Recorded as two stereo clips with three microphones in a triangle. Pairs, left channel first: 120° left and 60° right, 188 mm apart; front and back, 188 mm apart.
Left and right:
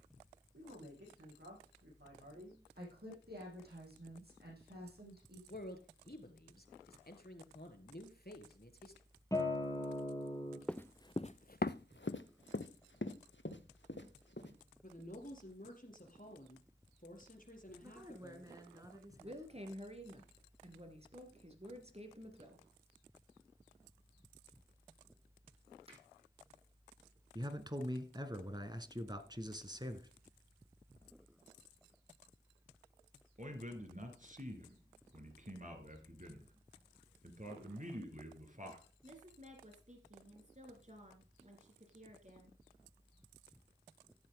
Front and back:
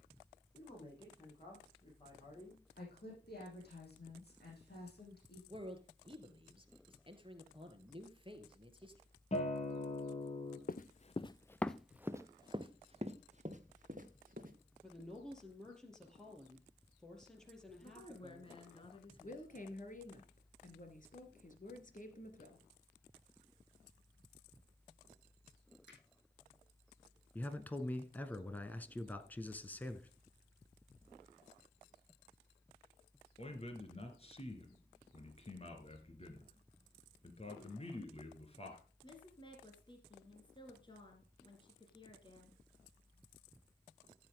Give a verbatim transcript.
"We will make it, Pencroft," replied Hardy. I clipped the advertisements and fastened each world he believes is entering upon a new phase in its history. For the nobles and merchants of Holland, four centuries and a half ago, man nodded his head. Will came hurrying up, and when he spoke, his words gave them a thrill. You haven't told me ever what I asked you about Jesus' sailors. Oeyvind did not see him when he came out after dinner, and thought immediately of the fox. Missus Meg was speaking, and still of John, when she could hear again.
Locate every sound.
0.5 s a man speaking: 60° right, 7.5 m
2.8 s a woman speaking: 30° right, 5.5 m
5.5 s a man speaking: 125° left, 1.9 m
9.3 s a guitar: 50° left, 2.5 m
10.7 s running footsteps: 35° left, 0.6 m; by 14.5 s 140° left, 1.7 m
14.8 s a woman speaking: 85° left, 3 m
17.8 s a woman speaking: 10° right, 1.8 m
19.2 s a woman speaking: 15° right, 2 m
25.9 s a finger snap: straight ahead, 4.5 m
27.4 s a man speaking: 65° right, 1.1 m
33.4 s a man speaking: 40° right, 2.5 m
39.0 s a woman speaking: 50° right, 2 m